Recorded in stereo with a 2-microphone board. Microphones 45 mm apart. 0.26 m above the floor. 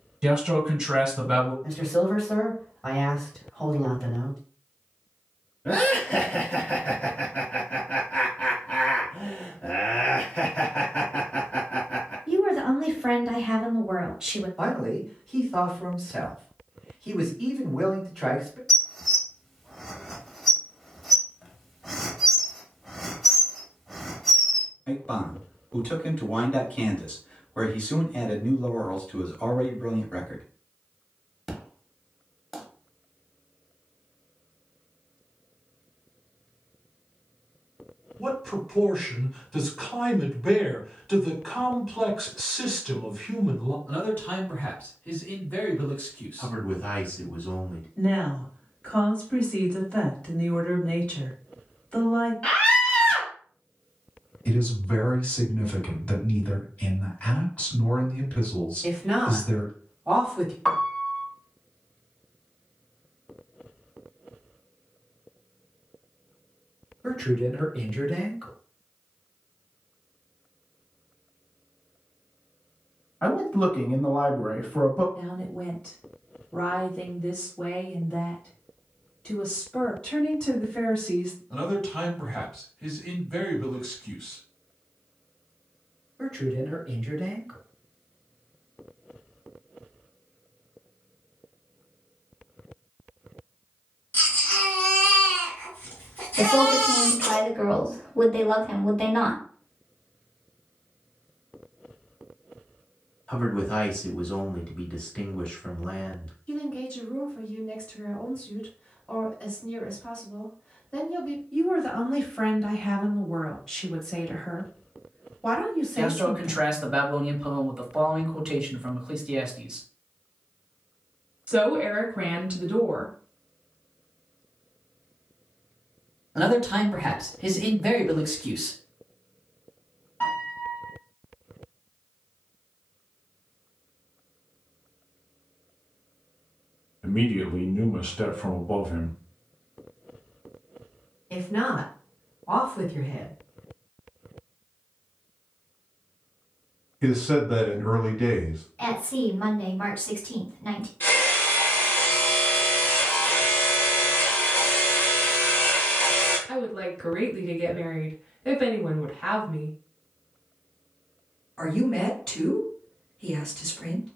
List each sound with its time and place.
0.2 s a man speaking: 20° right (ahead or behind), 1.2 m
1.6 s a man speaking: 15° left (ahead or behind), 0.9 m
5.7 s laughter: 35° left (ahead or behind), 1.1 m
12.3 s a woman speaking: 15° right (ahead or behind), 0.9 m
14.6 s a man speaking: 5° left (ahead or behind), 1.6 m
18.7 s dishes clattering: centre (ahead or behind), 0.7 m
24.9 s a man speaking: 30° left (ahead or behind), 1.2 m
31.5 s an explosion: centre (ahead or behind), 0.6 m
38.2 s a man speaking: 5° left (ahead or behind), 1.3 m
43.9 s a man speaking: 40° left (ahead or behind), 1.7 m
46.4 s a man speaking: 40° left (ahead or behind), 1.7 m
48.0 s a woman speaking: 30° left (ahead or behind), 1.4 m
52.4 s a scream: 30° left (ahead or behind), 1.3 m
54.5 s a man speaking: 30° left (ahead or behind), 1.9 m
58.8 s a woman speaking: centre (ahead or behind), 1.5 m
60.6 s a piano: 10° left (ahead or behind), 0.7 m
67.0 s a man speaking: 5° left (ahead or behind), 1.1 m
73.2 s a man speaking: 30° left (ahead or behind), 1.1 m
75.2 s a woman speaking: 25° left (ahead or behind), 1.4 m
80.0 s a woman speaking: 20° left (ahead or behind), 1.2 m
81.5 s a man speaking: 10° left (ahead or behind), 1.0 m
86.2 s a man speaking: 5° left (ahead or behind), 0.9 m
94.1 s a baby crying: 40° left (ahead or behind), 1.5 m
96.4 s a woman speaking: 20° left (ahead or behind), 1.6 m
103.3 s a man speaking: 25° left (ahead or behind), 1.1 m
106.5 s a woman speaking: 30° left (ahead or behind), 1.6 m
111.5 s a woman speaking: 10° left (ahead or behind), 0.9 m
116.0 s a man speaking: 10° right (ahead or behind), 1.1 m
121.5 s a woman speaking: 30° right (ahead or behind), 1.0 m
126.3 s a man speaking: centre (ahead or behind), 1.7 m
130.2 s a piano: 40° left (ahead or behind), 1.6 m
137.0 s a man speaking: 25° left (ahead or behind), 1.0 m
141.3 s a woman speaking: 40° left (ahead or behind), 1.4 m
147.0 s a man speaking: centre (ahead or behind), 1.1 m
148.8 s a woman speaking: 40° left (ahead or behind), 1.7 m
151.0 s hammering: 45° left (ahead or behind), 1.0 m
156.5 s a woman speaking: 10° left (ahead or behind), 1.4 m
161.6 s a woman speaking: 10° left (ahead or behind), 1.5 m